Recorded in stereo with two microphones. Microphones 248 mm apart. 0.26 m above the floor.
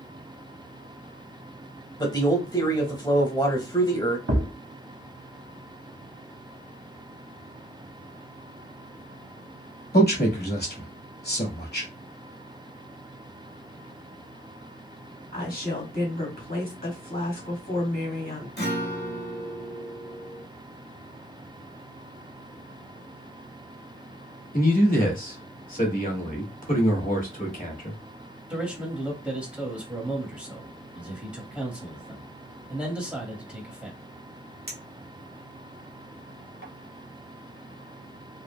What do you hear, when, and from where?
2.0 s a man speaking: 15° left (ahead or behind), 1.0 m
4.3 s a thud: 75° right (ahead or behind), 0.7 m
9.9 s a man speaking: 40° left (ahead or behind), 1.1 m
15.3 s a woman speaking: 40° left (ahead or behind), 1.6 m
18.6 s a guitar: 40° left (ahead or behind), 0.9 m
24.5 s a man speaking: 35° left (ahead or behind), 1.1 m
28.5 s a man speaking: 5° right (ahead or behind), 1.2 m
34.7 s a clink: 60° right (ahead or behind), 1.1 m